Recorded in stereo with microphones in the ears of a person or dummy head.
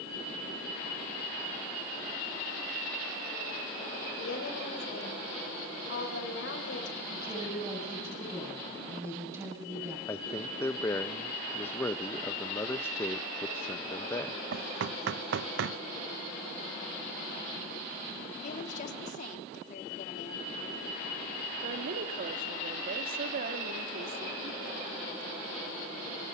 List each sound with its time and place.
4.2 s a woman speaking: 80° left, 4.5 m
7.1 s a woman speaking: 15° right (ahead or behind), 8 m
10.1 s a man speaking: 20° left (ahead or behind), 0.8 m
14.5 s knocking: 70° right (ahead or behind), 0.6 m
18.4 s a woman speaking: 50° left (ahead or behind), 3 m
21.6 s a woman speaking: 50° right (ahead or behind), 1.8 m